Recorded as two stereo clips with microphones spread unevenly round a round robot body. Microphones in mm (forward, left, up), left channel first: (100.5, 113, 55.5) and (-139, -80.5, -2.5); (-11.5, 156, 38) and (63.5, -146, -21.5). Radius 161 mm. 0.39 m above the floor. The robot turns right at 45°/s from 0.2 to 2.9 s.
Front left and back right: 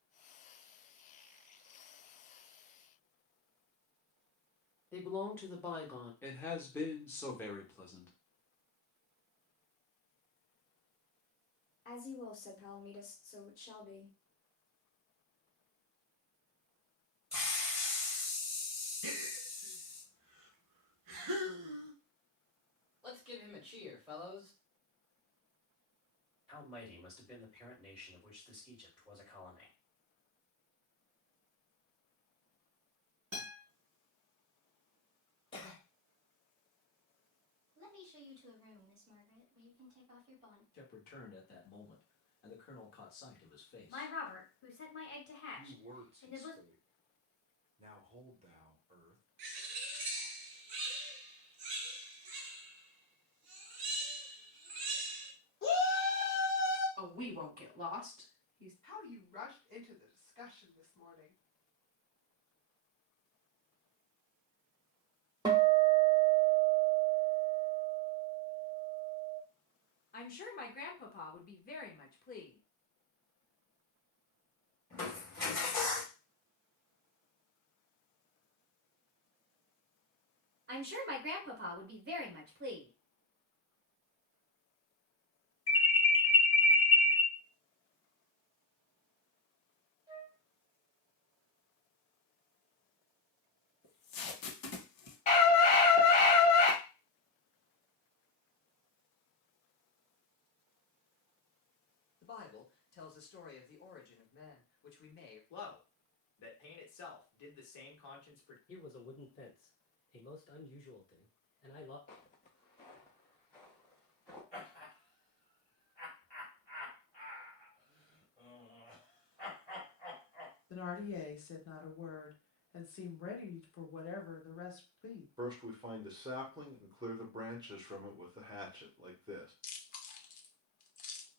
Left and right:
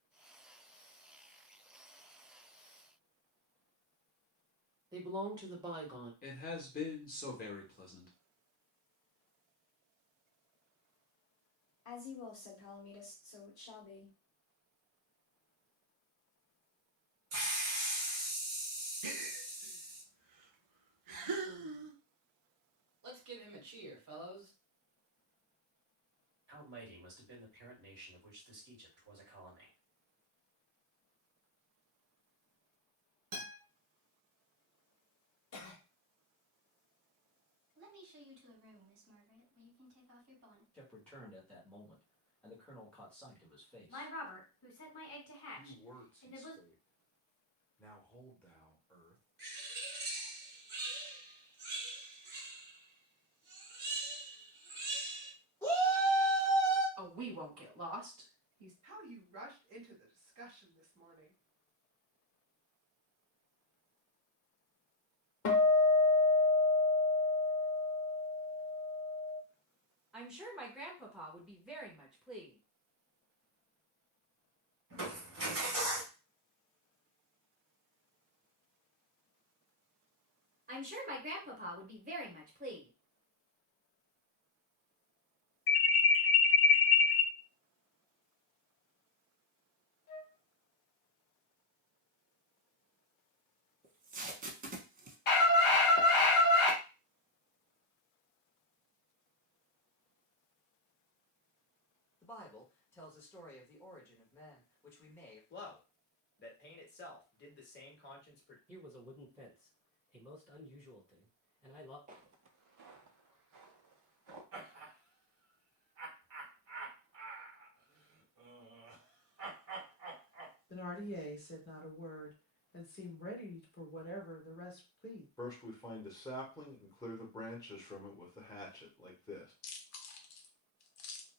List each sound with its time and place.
4.9 s a woman speaking: 60° right, 0.8 m
6.2 s a man speaking: 140° left, 0.8 m
11.8 s a woman speaking: 100° left, 1.1 m
17.3 s a hiss: 65° right, 2 m
19.0 s a gasp: 110° right, 1.1 m
23.0 s a man speaking: 60° right, 1.7 m
26.5 s a man speaking: 65° right, 2.0 m
33.3 s a guitar: 55° right, 1.6 m
35.5 s a cough: 120° left, 0.9 m
37.8 s a woman speaking: 70° right, 2.0 m
40.7 s a man speaking: 5° right, 1.0 m
43.9 s a woman speaking: 75° left, 1.6 m
45.6 s a man speaking: 155° right, 0.9 m
49.4 s a bird: 140° right, 0.9 m
55.6 s a shout: 5° left, 0.9 m
57.0 s a woman speaking: 90° right, 1.9 m
58.8 s a woman speaking: 80° right, 2 m
65.5 s a guitar: 155° left, 0.7 m
70.1 s a woman speaking: 15° right, 0.8 m
74.9 s crushing: 55° right, 2 m
80.7 s a woman speaking: 115° right, 1.1 m
85.7 s an alarm: 120° left, 1.3 m
90.1 s a flute: 150° left, 0.7 m
93.8 s tape being pulled: 10° right, 0.7 m
95.3 s a scream: 95° left, 0.9 m
102.2 s a woman speaking: 5° left, 0.9 m
105.5 s a man speaking: 45° left, 1.2 m
108.7 s a man speaking: 5° right, 1.6 m
112.1 s footsteps: 5° right, 0.5 m; by 114.4 s 50° right, 1.6 m
114.5 s laughter: 60° right, 2 m
120.7 s a woman speaking: 60° left, 1.0 m
125.4 s a man speaking: 165° right, 0.9 m
129.6 s chewing: 100° left, 0.7 m